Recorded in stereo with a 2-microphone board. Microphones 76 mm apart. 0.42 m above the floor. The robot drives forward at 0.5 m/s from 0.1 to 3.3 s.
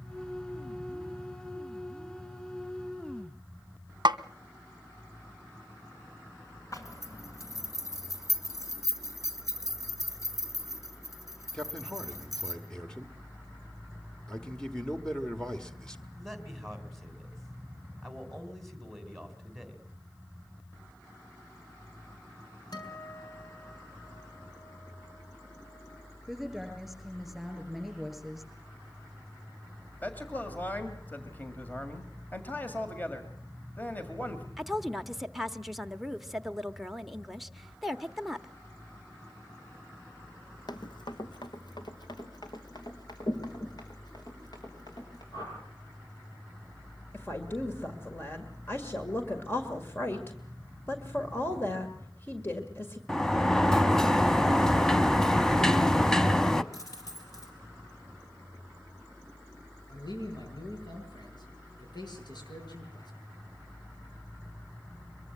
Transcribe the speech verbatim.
Captain Harding, replied Ayrton. I can give you no better advice in this. Let me, however, say this. I will only see the lady off today. Through the darkness came the sound of many voices. Fetch a clothesline, said the king to his army, and tie us all together. Then if one... I told you not to sit passengers on the roof, said the little girl in English. There, pick them up. If I do, thought the lad, I shall look an awful fright. But for all that, he did as he... On leaving my newly found friends, the face is discouraging.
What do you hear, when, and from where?
4.0 s a snare drum: 75° right (ahead or behind), 0.5 m
6.7 s a zipper: 45° left (ahead or behind), 2.5 m
11.5 s a man speaking: 10° left (ahead or behind), 1.4 m
16.2 s a man speaking: centre (ahead or behind), 3.5 m
22.7 s a guitar: 60° left (ahead or behind), 4.5 m
26.3 s a woman speaking: centre (ahead or behind), 7.5 m
30.0 s a man speaking: 25° left (ahead or behind), 1.8 m
34.6 s a woman speaking: centre (ahead or behind), 0.8 m
40.7 s running footsteps: 65° left (ahead or behind), 0.9 m; by 45.2 s 60° left (ahead or behind), 7.5 m
45.3 s a whoosh: 65° left (ahead or behind), 8 m
47.1 s a woman speaking: 30° left (ahead or behind), 1.8 m
53.1 s a sliding door: 5° left (ahead or behind), 0.8 m
56.7 s a dropped coin: 50° left (ahead or behind), 4.5 m
59.9 s a man speaking: 70° left (ahead or behind), 8.5 m